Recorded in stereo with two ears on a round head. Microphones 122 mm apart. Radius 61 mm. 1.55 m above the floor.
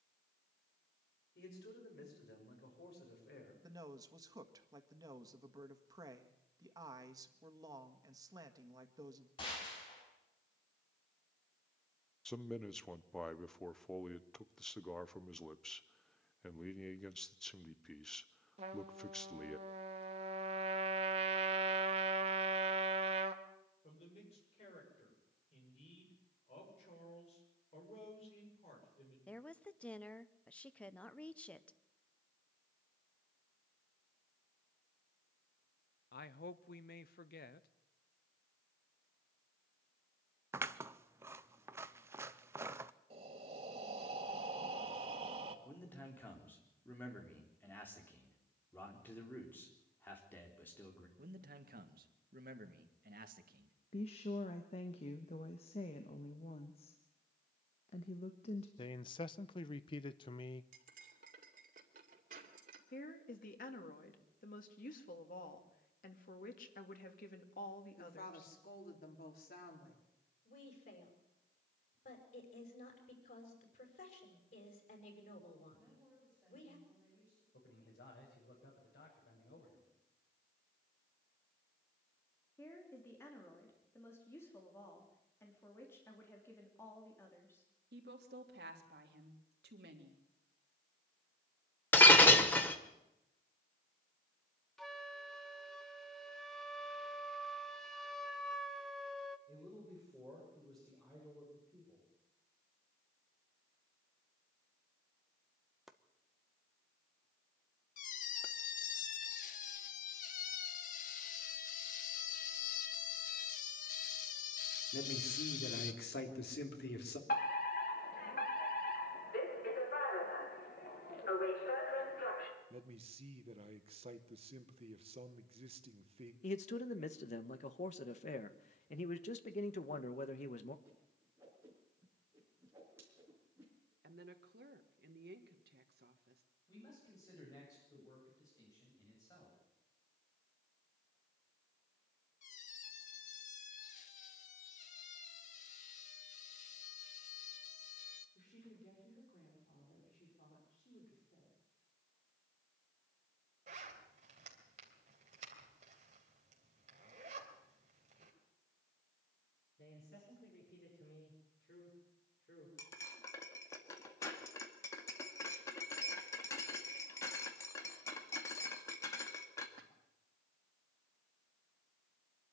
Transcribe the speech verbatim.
The nose was hooked like the nose of a bird of prey. The eyes were long and slanting like those of... Some minutes went by before Folliot took the cigar from his lips and, leaning against the chimney-piece, looked fixedly at From the mixed character, indeed, of Charles, arose in part the... There was the dinner, but she could not reach it. I hope we may forget. When the time comes, remember me and ask the king, rotten to the roots, half dead but still green. When the time comes, remember me and ask the king. Be sure I thank you, though I say it only once. And he looked into... They incessantly repeated to me... Here is the aneroid, the most useful of all, and for which I would have given all the Your others. Your father scolded them both soundly. We fail. But it is not because the profession is an ignoble one. We have... Opening his eyes, he looked up at the doctor bending over him. Here is the aneroid, the most useful of all, and for which I would have given all the others. People still pass by him, too many. A little before, he was the idol of the people. Let me see that I excite the sympathy of some... This is a fire hazard. Await further instruction. Let me see that I excite the sympathy of some existing thing. He had stood in the midst of them like a horse at a fair, and he was just beginning to wonder whether he was more... And then a clerk in the income tax office. We must consider next the work of distinction in itself. If she could get to her grandfather, she thought she would be fed. They incessantly repeated to me, truth, truth.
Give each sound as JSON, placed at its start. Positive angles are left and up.
{"t": 1.4, "sound": "a man speaking", "side_deg": 85, "distance_m": 7.5}
{"t": 3.6, "sound": "a man speaking", "side_deg": -25, "distance_m": 1.6}
{"t": 9.4, "sound": "a gunshot", "side_deg": 35, "distance_m": 7.5}
{"t": 12.2, "sound": "a man speaking", "side_deg": 5, "distance_m": 0.8}
{"t": 18.6, "sound": "a trumpet", "side_deg": -45, "distance_m": 1.2}
{"t": 23.8, "sound": "a man speaking", "side_deg": 45, "distance_m": 7.5}
{"t": 29.3, "sound": "a woman speaking", "side_deg": 10, "distance_m": 0.8}
{"t": 36.1, "sound": "a man speaking", "side_deg": 75, "distance_m": 0.9}
{"t": 40.5, "sound": "scissors", "side_deg": -20, "distance_m": 0.7}
{"t": 43.1, "sound": "breathing", "side_deg": -45, "distance_m": 1.8}
{"t": 45.6, "sound": "a man speaking", "side_deg": 15, "distance_m": 4.0}
{"t": 51.2, "sound": "a man speaking", "side_deg": -65, "distance_m": 1.8}
{"t": 53.9, "sound": "a woman speaking", "side_deg": 45, "distance_m": 1.3}
{"t": 58.8, "sound": "a man speaking", "side_deg": 35, "distance_m": 0.8}
{"t": 60.7, "sound": "cutlery clinking", "side_deg": -65, "distance_m": 2.5}
{"t": 62.9, "sound": "a woman speaking", "side_deg": 70, "distance_m": 2.5}
{"t": 68.0, "sound": "a woman speaking", "side_deg": 75, "distance_m": 4.5}
{"t": 70.5, "sound": "a woman speaking", "side_deg": 60, "distance_m": 6.5}
{"t": 75.8, "sound": "a woman speaking", "side_deg": -5, "distance_m": 9.5}
{"t": 77.5, "sound": "a man speaking", "side_deg": 85, "distance_m": 7.0}
{"t": 82.6, "sound": "a woman speaking", "side_deg": 15, "distance_m": 3.5}
{"t": 87.9, "sound": "a woman speaking", "side_deg": -85, "distance_m": 3.0}
{"t": 91.9, "sound": "breaking glass", "side_deg": 15, "distance_m": 1.7}
{"t": 94.8, "sound": "a flute", "side_deg": 5, "distance_m": 1.3}
{"t": 99.5, "sound": "a man speaking", "side_deg": 5, "distance_m": 7.5}
{"t": 105.9, "sound": "chopping", "side_deg": 0, "distance_m": 1.1}
{"t": 108.0, "sound": "a squeak", "side_deg": 60, "distance_m": 1.4}
{"t": 114.9, "sound": "a man speaking", "side_deg": 80, "distance_m": 3.5}
{"t": 117.3, "sound": "a fire alarm", "side_deg": 65, "distance_m": 3.5}
{"t": 122.7, "sound": "a man speaking", "side_deg": -45, "distance_m": 1.3}
{"t": 126.4, "sound": "a man speaking", "side_deg": 50, "distance_m": 1.2}
{"t": 130.8, "sound": "a whoosh", "side_deg": -15, "distance_m": 5.0}
{"t": 134.0, "sound": "a woman speaking", "side_deg": -90, "distance_m": 1.7}
{"t": 136.7, "sound": "a man speaking", "side_deg": 25, "distance_m": 8.5}
{"t": 142.4, "sound": "a squeak", "side_deg": 60, "distance_m": 1.4}
{"t": 148.3, "sound": "a woman speaking", "side_deg": 55, "distance_m": 5.5}
{"t": 153.7, "sound": "a zipper", "side_deg": -50, "distance_m": 3.5}
{"t": 159.8, "sound": "a man speaking", "side_deg": 80, "distance_m": 7.0}
{"t": 162.8, "sound": "cutlery clinking", "side_deg": 20, "distance_m": 1.9}
{"t": 169.8, "sound": "a splash", "side_deg": -75, "distance_m": 2.5}